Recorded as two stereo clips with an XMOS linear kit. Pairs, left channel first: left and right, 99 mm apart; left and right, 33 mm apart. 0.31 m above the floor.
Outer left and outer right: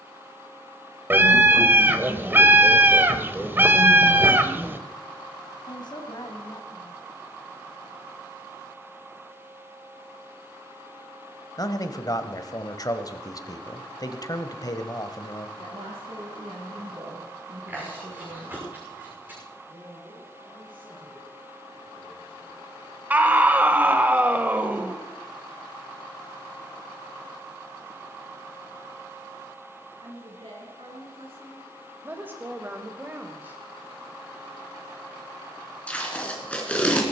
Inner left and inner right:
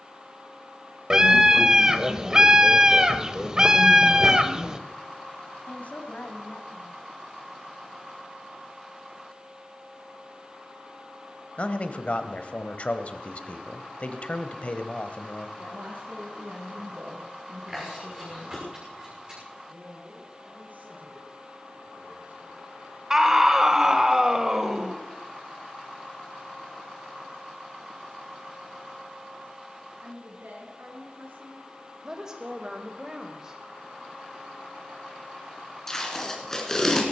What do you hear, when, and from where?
1.1 s a scream: 20° right (ahead or behind), 1.0 m
5.7 s a woman speaking: 50° left (ahead or behind), 2 m
11.6 s a man speaking: 40° left (ahead or behind), 1.2 m
15.6 s a woman speaking: 80° right, 9 m
17.7 s chewing: 20° right (ahead or behind), 6 m
19.7 s a man speaking: 65° right (ahead or behind), 8 m
23.1 s a scream: 20° right (ahead or behind), 1.0 m
30.0 s a woman speaking: 70° right (ahead or behind), 4 m
32.0 s a woman speaking: 20° right (ahead or behind), 1.2 m
35.9 s tape being pulled: 15° left (ahead or behind), 2.5 m